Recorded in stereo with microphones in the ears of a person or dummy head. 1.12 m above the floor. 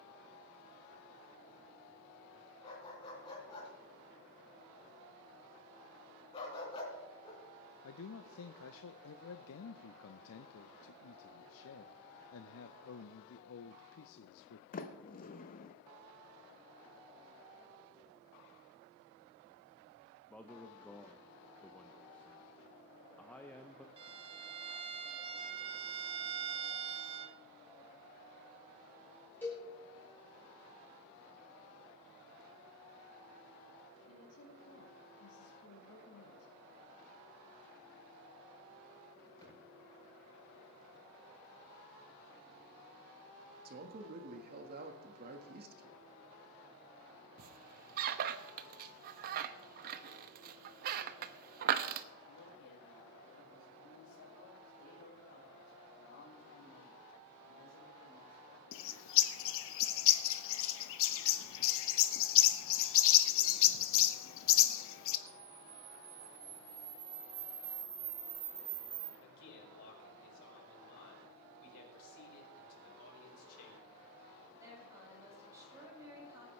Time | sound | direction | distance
2.6 | a dog barking | 30° left (ahead or behind) | 3 m
7.8 | a man speaking | 70° left (ahead or behind) | 0.6 m
14.7 | a sliding door | 40° left (ahead or behind) | 0.9 m
20.3 | a man speaking | 5° left (ahead or behind) | 0.5 m
24.0 | a violin | 30° right (ahead or behind) | 0.7 m
29.4 | a cowbell | 5° left (ahead or behind) | 4.5 m
34.1 | a woman speaking | 55° left (ahead or behind) | 3 m
39.4 | a thud | 20° left (ahead or behind) | 7 m
43.6 | a man speaking | 50° right (ahead or behind) | 1.5 m
47.4 | a squeak | 45° right (ahead or behind) | 0.7 m
52.2 | a man speaking | 75° left (ahead or behind) | 6 m
58.7 | a bird | 70° left (ahead or behind) | 0.9 m
65.3 | a camera shutter | 75° right (ahead or behind) | 4 m
69.2 | a man speaking | 75° left (ahead or behind) | 4.5 m
74.6 | a woman speaking | 15° right (ahead or behind) | 6 m